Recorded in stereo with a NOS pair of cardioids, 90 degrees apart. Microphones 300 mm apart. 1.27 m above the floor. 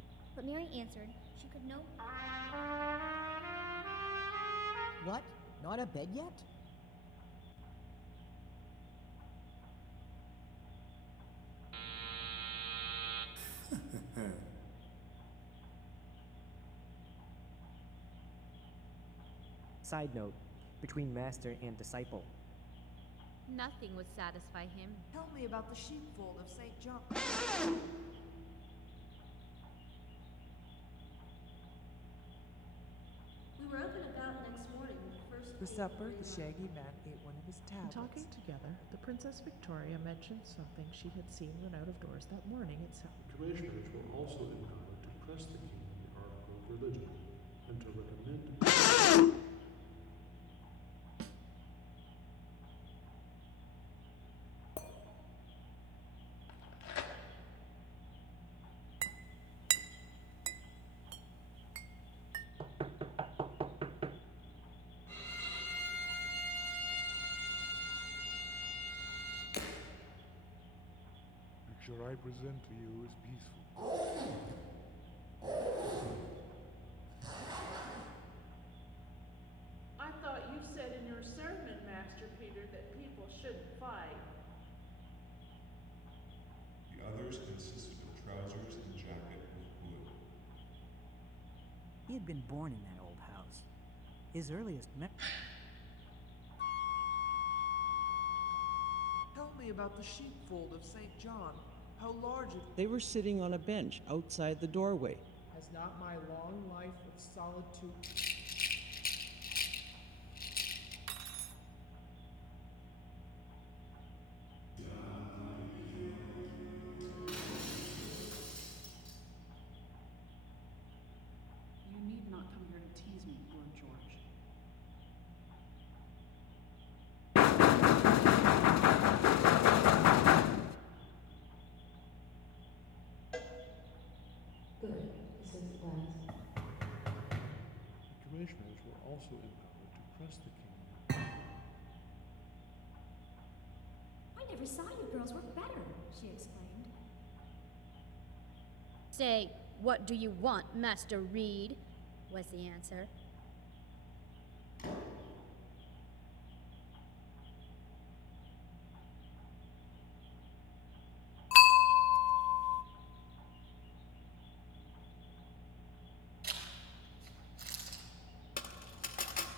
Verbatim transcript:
But Mary answered she could no... What? Not a bed yet? Side note, between master and disciple. Nothing would satisfy him. Tell me about the sheepfold of Saint John. We were up and about next morning with the first... The supper, the Shaggy Man ate one of his tablets. Talking together, the Princess Victoria mentioned something she had seen when out of doors that morning itself. Commissioners were also empowered to press the king on the article of religion and to recommend... The picture I present to you is peaceful. I thought you said in your sermon, Master Peter, that people shouldn't fight. The others consisted of trousers and jacket with wood. He had been born in that old house. His earliest memory. Tell me about the sheepfold of Saint John. How large it... They were sitting on a bench outside the doorway. Has not my long life of solitude... You need not come here to tease me, Lord George. Commissioners were also empowered to press the king. I never saw you girls work better, she exclaimed. Say, what do you want, Master Reed? Was the answer.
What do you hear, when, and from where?
0.4 s a woman speaking: 5° right, 0.6 m; by 1.9 s 40° right, 1.6 m
2.0 s a trumpet: 10° right, 3.5 m
5.0 s a man speaking: 15° left, 0.6 m
11.7 s a buzzer: 55° right, 1.6 m
13.4 s laughter: 60° right, 1.8 m
19.8 s a man speaking: 10° right, 0.8 m
23.5 s a woman speaking: 50° right, 0.7 m
25.1 s a woman speaking: 65° left, 1.6 m
27.1 s a scream: 5° left, 2 m
33.6 s a woman speaking: 60° left, 4 m
35.6 s a woman speaking: 10° left, 1.4 m
37.8 s a woman speaking: 50° right, 0.9 m
43.2 s a man speaking: 50° right, 4.5 m
48.6 s a scream: 60° left, 0.6 m
51.2 s a snare drum: 45° right, 1.0 m
54.8 s a clink: 20° left, 2.5 m
56.5 s tearing paper: 70° left, 1.8 m
59.0 s a clink: 65° right, 0.6 m
62.6 s knocking: 20° right, 0.5 m
65.1 s a violin: 10° left, 10 m
69.5 s breaking glass: 35° left, 5.5 m
71.7 s a man speaking: 5° left, 0.8 m
73.8 s a zipper: 15° right, 5 m
80.0 s a woman speaking: 5° right, 5 m
86.9 s a man speaking: 25° right, 7 m
92.1 s a man speaking: 10° right, 0.5 m
95.2 s a gasp: 40° right, 3 m
96.6 s a flute: 35° left, 0.7 m
99.3 s a woman speaking: 55° left, 1.5 m
102.8 s a woman speaking: 25° right, 0.5 m
105.5 s a woman speaking: 30° left, 1.8 m
108.0 s a rattle: 30° left, 1.6 m
111.1 s cutlery clinking: 65° right, 1.0 m
114.8 s singing: 25° left, 9.5 m
117.3 s breaking glass: 5° left, 8 m
121.8 s a woman speaking: 60° right, 2.5 m
127.3 s knocking: 65° left, 0.6 m
133.3 s a cowbell: 5° left, 3.5 m
134.8 s a woman speaking: 10° left, 6 m
136.3 s knocking: straight ahead, 4.5 m
138.1 s a man speaking: 30° left, 1.6 m
141.1 s a thud: 35° right, 3.5 m
144.4 s a woman speaking: 55° left, 2.5 m
149.1 s a woman speaking: 50° right, 0.6 m
154.8 s a door slam: 30° left, 6.5 m
161.5 s a bell: 65° left, 0.7 m
166.4 s a zipper: 30° right, 4.5 m
168.6 s a dropped coin: 30° left, 2 m